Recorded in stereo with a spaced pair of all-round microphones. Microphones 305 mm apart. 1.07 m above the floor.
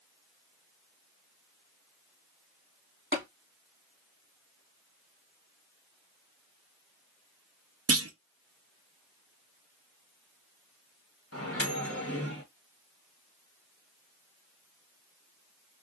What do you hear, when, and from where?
3.1 s tapping: 35° right (ahead or behind), 1.3 m
7.9 s a clunk: 50° right (ahead or behind), 0.5 m
11.3 s a microwave: 45° left (ahead or behind), 1.4 m